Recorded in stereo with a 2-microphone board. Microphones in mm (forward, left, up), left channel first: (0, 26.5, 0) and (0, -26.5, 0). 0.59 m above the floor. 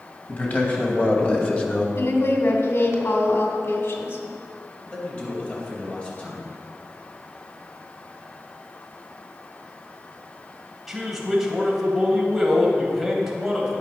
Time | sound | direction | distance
0.3 | a man speaking | 35° left (ahead or behind) | 3.5 m
2.0 | a woman speaking | 55° left (ahead or behind) | 2.5 m
4.9 | a man speaking | 25° left (ahead or behind) | 3.5 m
10.9 | a man speaking | centre (ahead or behind) | 3 m